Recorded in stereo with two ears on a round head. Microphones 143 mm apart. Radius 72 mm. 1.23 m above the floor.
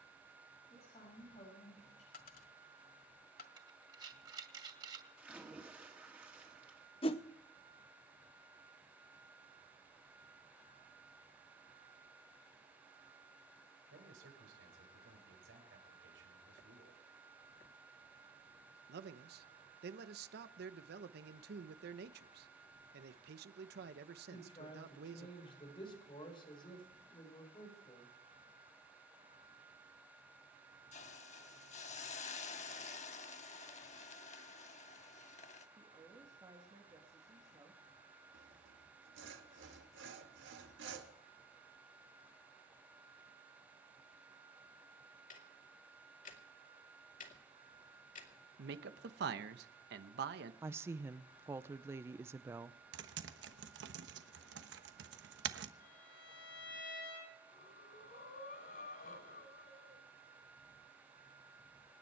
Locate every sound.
0.7 s a woman speaking: 40° left (ahead or behind), 7.5 m
2.1 s a dropped coin: 55° left (ahead or behind), 1.7 m
3.6 s breathing: 25° right (ahead or behind), 2.5 m
5.2 s a splash: 10° right (ahead or behind), 1.9 m
7.0 s a whoosh: 30° left (ahead or behind), 0.8 m
13.9 s a man speaking: 85° right, 6 m
18.9 s a man speaking: 70° right (ahead or behind), 0.9 m
24.3 s a man speaking: 30° left (ahead or behind), 5 m
30.9 s a hiss: 40° left (ahead or behind), 1.0 m
35.8 s a woman speaking: 25° right (ahead or behind), 2.5 m
38.3 s sawing: 85° right, 2 m
45.3 s ticking: 50° left (ahead or behind), 2.5 m
48.6 s a man speaking: 70° right (ahead or behind), 1.0 m
50.6 s a woman speaking: 15° right (ahead or behind), 0.6 m
52.9 s typing on a keyboard: 80° right, 1.1 m
55.8 s a violin: 65° left (ahead or behind), 8.5 m
57.5 s breathing: 55° left (ahead or behind), 3 m